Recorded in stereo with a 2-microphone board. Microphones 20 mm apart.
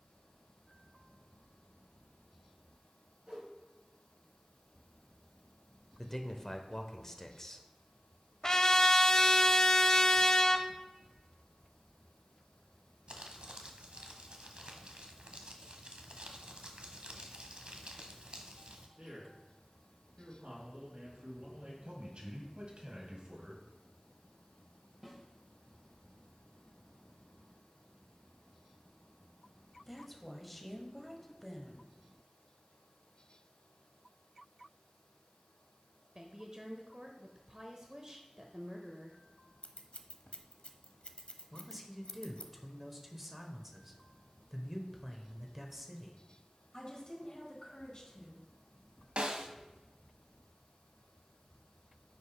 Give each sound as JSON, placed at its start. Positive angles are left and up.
{"t": 3.3, "sound": "a whoosh", "side_deg": -50, "distance_m": 4.5}
{"t": 6.0, "sound": "a man speaking", "side_deg": 25, "distance_m": 0.9}
{"t": 8.4, "sound": "a trumpet", "side_deg": 35, "distance_m": 0.8}
{"t": 13.1, "sound": "crumpling", "side_deg": -65, "distance_m": 1.0}
{"t": 19.0, "sound": "a man speaking", "side_deg": -75, "distance_m": 4.5}
{"t": 21.8, "sound": "a man speaking", "side_deg": -60, "distance_m": 2.0}
{"t": 25.0, "sound": "a snare drum", "side_deg": -5, "distance_m": 1.7}
{"t": 29.9, "sound": "a woman speaking", "side_deg": 5, "distance_m": 1.4}
{"t": 36.1, "sound": "a woman speaking", "side_deg": -35, "distance_m": 1.0}
{"t": 39.6, "sound": "scissors", "side_deg": 65, "distance_m": 0.7}
{"t": 41.5, "sound": "a man speaking", "side_deg": -15, "distance_m": 1.3}
{"t": 46.7, "sound": "a woman speaking", "side_deg": 40, "distance_m": 3.5}
{"t": 49.2, "sound": "a snare drum", "side_deg": -65, "distance_m": 1.1}